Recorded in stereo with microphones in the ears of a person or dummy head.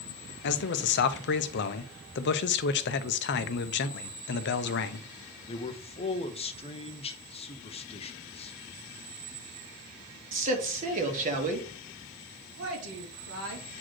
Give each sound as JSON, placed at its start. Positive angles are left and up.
{"t": 0.4, "sound": "a man speaking", "side_deg": 60, "distance_m": 0.6}
{"t": 5.5, "sound": "a man speaking", "side_deg": 30, "distance_m": 0.7}
{"t": 10.3, "sound": "a man speaking", "side_deg": -40, "distance_m": 1.6}
{"t": 12.6, "sound": "a woman speaking", "side_deg": -85, "distance_m": 2.5}